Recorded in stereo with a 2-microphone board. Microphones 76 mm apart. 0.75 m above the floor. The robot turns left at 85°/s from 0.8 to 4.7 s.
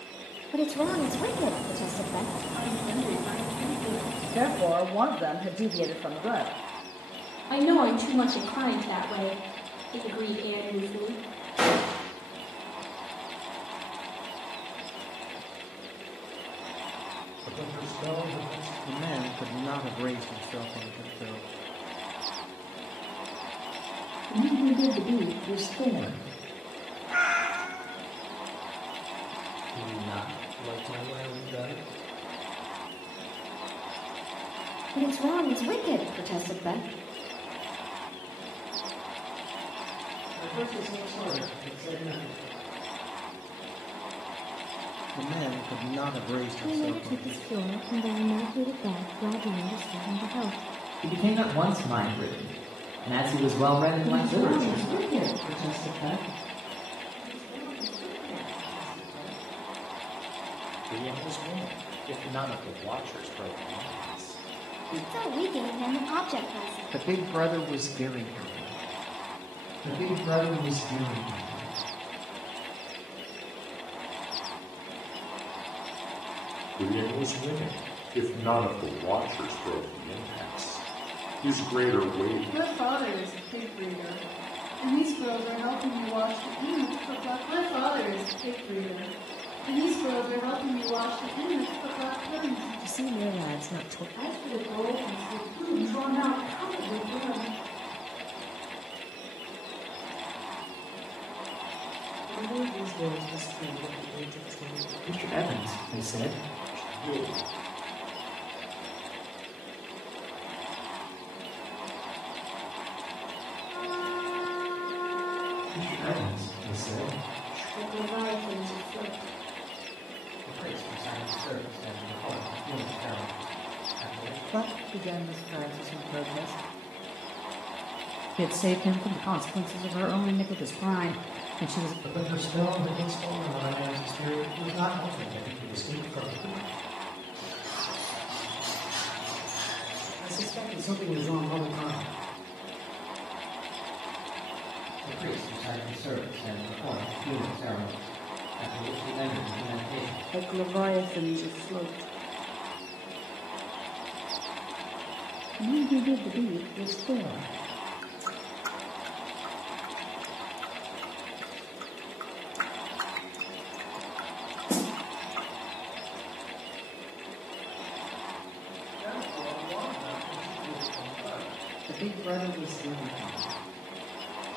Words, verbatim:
But it's wrong, it's wicked, protested Beth. Therefore, one of them had deviated from the road. I know I'm too much inclined that way, agreed Anne ruefully. The man could not have raised himself on the hill. When he did the deed, was thorn. Do you not like my wild guy? But it's wrong, it's wicked, protested Beth. My first is much harder, but said nothing. The man could not have raised himself. He took his floor, and by a meditative bath, gradually restored the house. He became at once mind-ridden, and as he was well-read in life literature, protested Beth. The end was wrong, if none of the watchers broke the lines. We thought we gave him an object lesson. The big brother was very happy. The big brother was very happy. The inn was winning, if none of the watchers broke the impasse. His greater weight. Your father is a pig breeder, and these girls are helping you watch the inn. My father is a pig breeder, and these girls are helping you watch the inn for black puddings. To see mere lads not told. As for the gold and the food drawn out, covered with blood. The Lord of these girls was free at the age of twenty. Mister Evans, they said. Good. Mister Evans, they said. The Leviathans afoot. The priest recited the service as the heart of the carol. But, began Miss Frances in protest, he had saved him from the consequences of her own iniquitous crime, and she was. But her spell against all her eyes and spirit was not helping him to escape from it. I suspected something was wrong all the time. The priest recited the service and performed funeral ceremonies, after which he entered into meditation. Like Leviathans afloat. And he who did the deed was Thor. The big brother was doing it.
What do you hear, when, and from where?
0.5 s a woman speaking: 170° left, 1.2 m; by 2.4 s 40° left, 1.2 m
2.5 s a woman speaking: 95° right, 2.5 m; by 4.2 s 125° left, 2.5 m
4.3 s a woman speaking: 30° right (ahead or behind), 0.9 m
7.5 s a woman speaking: 60° left (ahead or behind), 2 m
11.6 s a gunshot: 5° right (ahead or behind), 1.3 m
17.5 s a man speaking: 65° right (ahead or behind), 3 m
18.9 s a man speaking: 25° left (ahead or behind), 0.7 m
24.3 s a woman speaking: 65° left (ahead or behind), 1.7 m
27.1 s a cat meowing: 10° right (ahead or behind), 0.7 m
29.7 s a man speaking: centre (ahead or behind), 2 m
35.0 s a woman speaking: 20° left (ahead or behind), 1.7 m
40.4 s a man speaking: 75° left (ahead or behind), 4 m
45.1 s a man speaking: 50° left (ahead or behind), 0.8 m
46.5 s a woman speaking: 15° right (ahead or behind), 0.6 m
51.0 s a man speaking: 30° right (ahead or behind), 1.7 m
54.0 s a woman speaking: 70° left (ahead or behind), 4.5 m
57.2 s a woman speaking: 45° left (ahead or behind), 7 m
60.9 s a man speaking: 10° right (ahead or behind), 1.7 m
65.1 s a woman speaking: centre (ahead or behind), 1.3 m
66.9 s a woman speaking: 15° right (ahead or behind), 1.2 m
69.8 s a woman speaking: 80° left, 8 m
76.8 s a man speaking: 35° left (ahead or behind), 1.8 m
82.5 s a woman speaking: 45° left (ahead or behind), 2 m
87.5 s a woman speaking: 55° left (ahead or behind), 6 m
92.8 s a woman speaking: 50° left (ahead or behind), 0.8 m
94.2 s a woman speaking: 85° left, 8 m
95.5 s a woman speaking: 50° left (ahead or behind), 6 m
102.3 s a woman speaking: 45° right (ahead or behind), 1.9 m
105.0 s a man speaking: centre (ahead or behind), 2 m
106.9 s a man speaking: 65° left (ahead or behind), 2.5 m
113.7 s a trumpet: 40° left (ahead or behind), 6 m
115.7 s a man speaking: 50° left (ahead or behind), 7 m
117.8 s a woman speaking: 45° right (ahead or behind), 1.7 m
120.5 s a man speaking: 45° left (ahead or behind), 4 m
124.5 s a man speaking: 45° right (ahead or behind), 1.2 m
128.4 s a woman speaking: 10° left (ahead or behind), 0.7 m
132.0 s a man speaking: 70° right (ahead or behind), 2.5 m
137.3 s a squeak: 80° left, 4.5 m
140.2 s a man speaking: 35° left (ahead or behind), 3 m
145.1 s a man speaking: 45° left (ahead or behind), 4 m
150.3 s a woman speaking: 35° right (ahead or behind), 1.0 m
155.6 s a woman speaking: 55° right (ahead or behind), 0.9 m
157.9 s a running tap: 45° right (ahead or behind), 0.6 m
164.7 s a snare drum: 35° left (ahead or behind), 1.4 m
169.0 s a woman speaking: 20° left (ahead or behind), 5.5 m
171.9 s a woman speaking: 15° right (ahead or behind), 1.7 m